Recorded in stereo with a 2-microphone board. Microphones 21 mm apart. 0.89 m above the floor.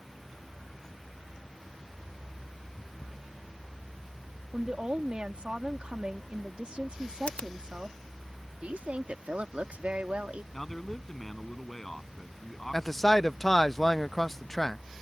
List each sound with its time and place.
4.5 s a woman speaking: 50° right (ahead or behind)
7.3 s a finger snap: 60° left (ahead or behind)
8.6 s a woman speaking: 75° right (ahead or behind)
10.5 s a man speaking: 10° left (ahead or behind)
12.7 s a man speaking: 10° left (ahead or behind)